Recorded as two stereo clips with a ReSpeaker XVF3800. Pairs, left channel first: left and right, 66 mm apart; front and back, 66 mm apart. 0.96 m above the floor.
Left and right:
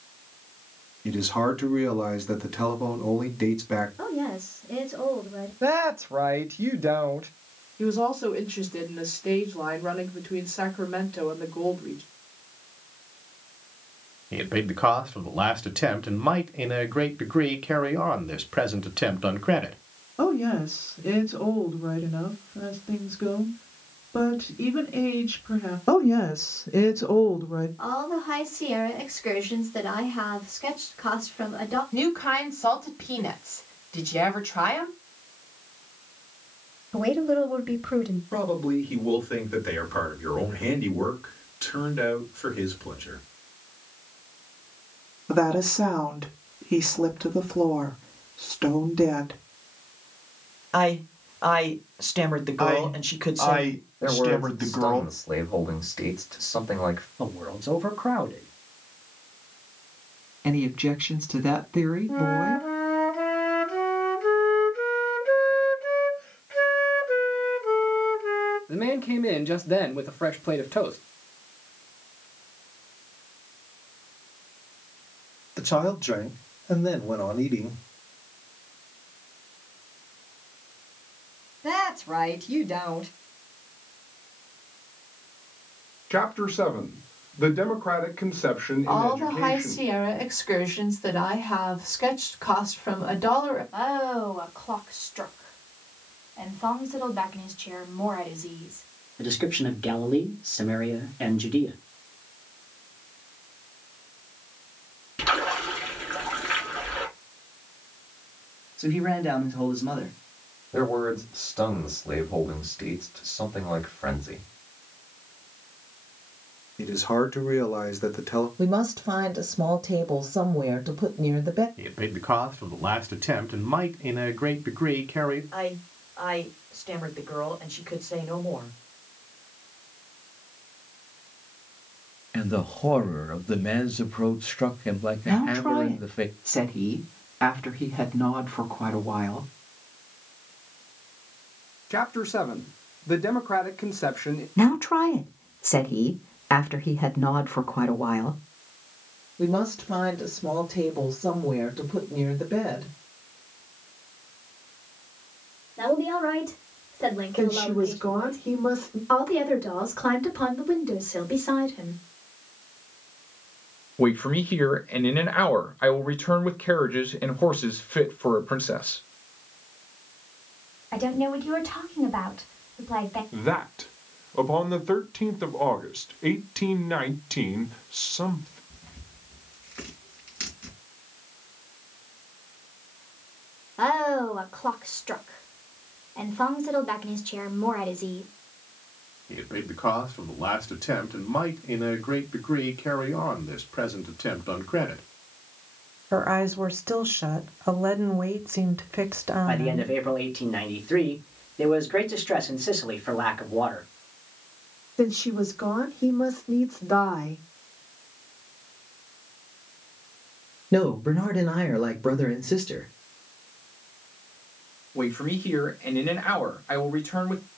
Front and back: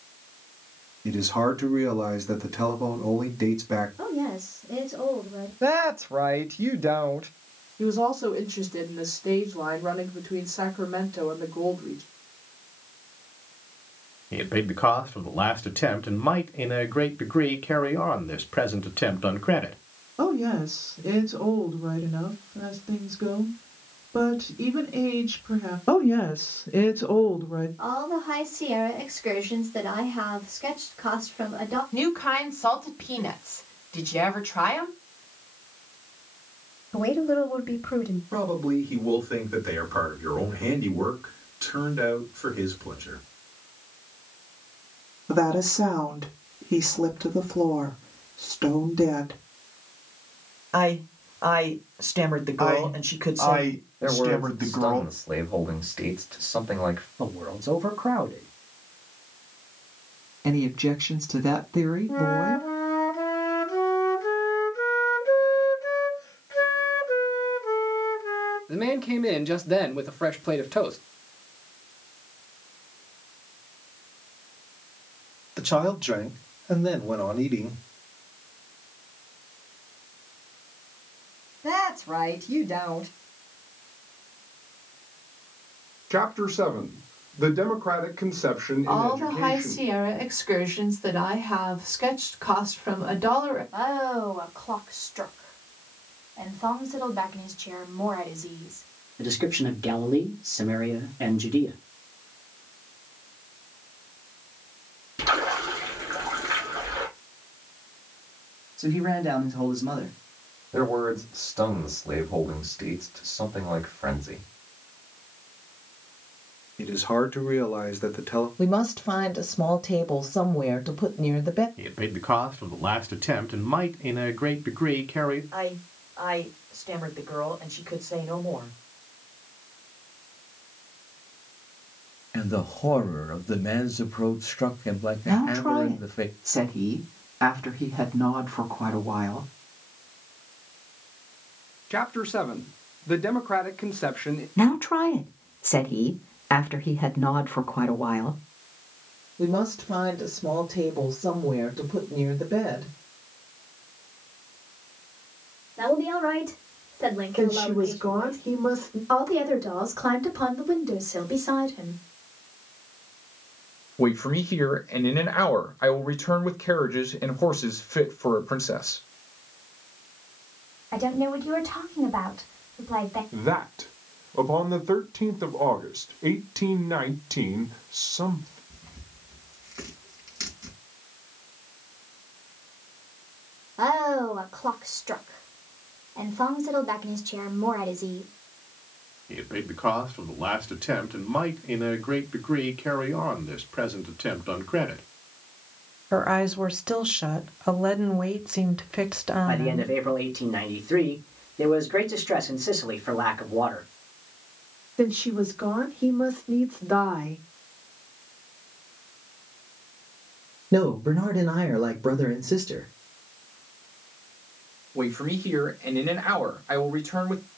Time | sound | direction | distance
1.1 | a man speaking | 175° left | 1.3 m
4.0 | a woman speaking | 160° left | 3 m
5.6 | a woman speaking | 135° right | 0.5 m
7.8 | a woman speaking | 160° left | 2 m
14.3 | a man speaking | 25° right | 0.7 m
20.2 | a woman speaking | 140° left | 1.4 m
25.9 | a woman speaking | 50° left | 0.6 m
27.8 | a woman speaking | 135° left | 2.5 m
31.9 | a woman speaking | 50° left | 1.2 m
36.9 | a woman speaking | 5° right | 0.7 m
38.3 | a man speaking | 140° left | 3 m
45.3 | a woman speaking | 165° left | 2 m
50.7 | a man speaking | straight behind | 0.8 m
52.6 | a man speaking | 175° left | 1.3 m
54.0 | a man speaking | 115° left | 1.4 m
57.2 | a man speaking | 175° right | 1.0 m
60.4 | a woman speaking | 165° right | 0.9 m
62.1 | a flute | 25° left | 0.7 m
68.7 | a man speaking | 105° left | 0.7 m
75.6 | a man speaking | 100° left | 1.0 m
81.6 | a woman speaking | 170° right | 1.1 m
86.1 | a man speaking | 150° left | 1.3 m
88.9 | a woman speaking | 130° left | 1.8 m
93.7 | a woman speaking | 150° left | 2 m
99.2 | a man speaking | 160° left | 2 m
105.2 | a splash | 165° left | 2.5 m
108.8 | a man speaking | 160° left | 1.7 m
110.7 | a man speaking | 145° left | 3.5 m
116.8 | a man speaking | 50° left | 0.6 m
118.6 | a woman speaking | 60° right | 0.6 m
121.8 | a man speaking | 130° right | 0.7 m
125.5 | a man speaking | 145° left | 3.5 m
132.3 | a man speaking | 20° left | 0.7 m
135.3 | a woman speaking | 165° left | 1.5 m
141.9 | a man speaking | 65° left | 0.6 m
144.6 | a woman speaking | 45° left | 0.6 m
149.4 | a woman speaking | 170° left | 2 m
155.8 | a woman speaking | 135° left | 1.9 m
157.4 | a woman speaking | 140° left | 2 m
159.1 | a woman speaking | 145° left | 2.5 m
164.0 | a man speaking | 25° left | 0.6 m
170.9 | a woman speaking | 155° left | 3.5 m
173.3 | a man speaking | 175° left | 0.7 m
178.7 | tearing paper | 150° left | 3 m
183.8 | a woman speaking | 160° left | 0.9 m
189.3 | a man speaking | 110° left | 1.0 m
196.1 | a woman speaking | 110° right | 0.6 m
199.5 | a man speaking | 160° left | 2.5 m
205.0 | a woman speaking | 115° left | 1.2 m
210.7 | a man speaking | 170° left | 0.7 m
214.9 | a man speaking | 140° left | 1.1 m